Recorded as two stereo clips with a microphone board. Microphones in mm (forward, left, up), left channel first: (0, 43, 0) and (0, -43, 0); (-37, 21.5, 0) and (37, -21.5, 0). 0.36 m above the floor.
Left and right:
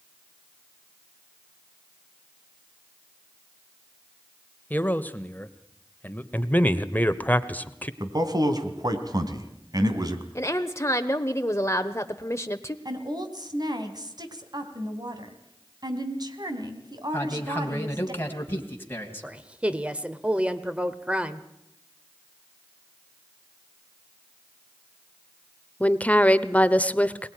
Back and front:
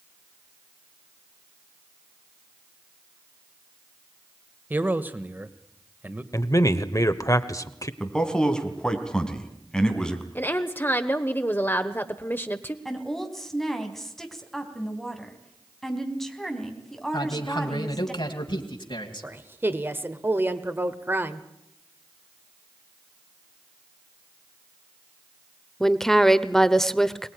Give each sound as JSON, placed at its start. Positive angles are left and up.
{"t": 4.7, "sound": "a man speaking", "azimuth_deg": 30, "distance_m": 1.3}
{"t": 6.3, "sound": "a man speaking", "azimuth_deg": 145, "distance_m": 1.2}
{"t": 8.0, "sound": "a man speaking", "azimuth_deg": -130, "distance_m": 3.0}
{"t": 10.3, "sound": "a woman speaking", "azimuth_deg": 105, "distance_m": 1.0}
{"t": 12.8, "sound": "a woman speaking", "azimuth_deg": -125, "distance_m": 3.0}
{"t": 17.1, "sound": "a man speaking", "azimuth_deg": 150, "distance_m": 3.0}
{"t": 19.2, "sound": "a woman speaking", "azimuth_deg": -35, "distance_m": 1.2}
{"t": 25.8, "sound": "a woman speaking", "azimuth_deg": 75, "distance_m": 0.8}